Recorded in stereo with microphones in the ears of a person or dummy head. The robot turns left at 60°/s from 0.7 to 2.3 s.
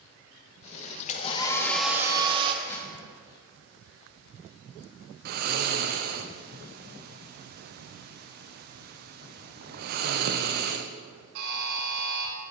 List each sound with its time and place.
1.1 s a hair dryer: 45° left, 2 m; by 2.5 s 25° right, 2 m
2.6 s a whoosh: 20° left (ahead or behind), 4 m
5.2 s snoring: 50° right (ahead or behind), 0.8 m
11.3 s a buzzer: 70° right (ahead or behind), 5 m